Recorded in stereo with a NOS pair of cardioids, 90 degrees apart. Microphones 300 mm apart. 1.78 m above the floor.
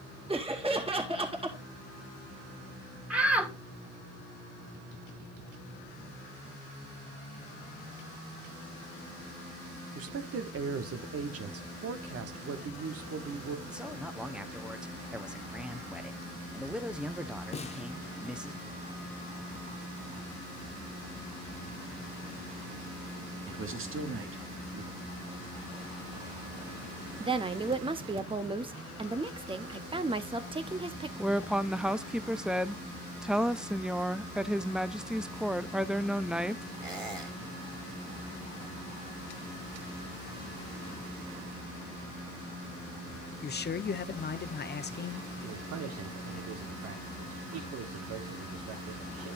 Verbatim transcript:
Ah! Respected heirs of agents forecast what the use will be worth. So, not long afterwards, there was a grand wedding, and the widow's younger daughter became Missus It was a still night. Then I knew it must be a bull moose, and the next thing I found myself taking his pick. Whereupon the housekeeper said, "Tell us, Signor, at His Majesty's court are there no knights?" You sure you haven't minded my asking? He was punished and it was a crime. Equally supposed to be respected and shaped.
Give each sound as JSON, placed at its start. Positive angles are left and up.
{"t": 0.3, "sound": "laughter", "azimuth_deg": -20, "distance_m": 2.5}
{"t": 3.1, "sound": "a shout", "azimuth_deg": -5, "distance_m": 2.5}
{"t": 9.9, "sound": "a woman speaking", "azimuth_deg": -55, "distance_m": 1.3}
{"t": 13.7, "sound": "a man speaking", "azimuth_deg": -5, "distance_m": 1.2}
{"t": 17.5, "sound": "a snare drum", "azimuth_deg": 20, "distance_m": 0.7}
{"t": 23.5, "sound": "a man speaking", "azimuth_deg": -45, "distance_m": 2.5}
{"t": 27.2, "sound": "a woman speaking", "azimuth_deg": -20, "distance_m": 0.9}
{"t": 31.2, "sound": "a woman speaking", "azimuth_deg": 0, "distance_m": 0.6}
{"t": 36.8, "sound": "a squeak", "azimuth_deg": -15, "distance_m": 3.0}
{"t": 43.4, "sound": "a man speaking", "azimuth_deg": 35, "distance_m": 1.2}
{"t": 45.4, "sound": "a man speaking", "azimuth_deg": -70, "distance_m": 1.5}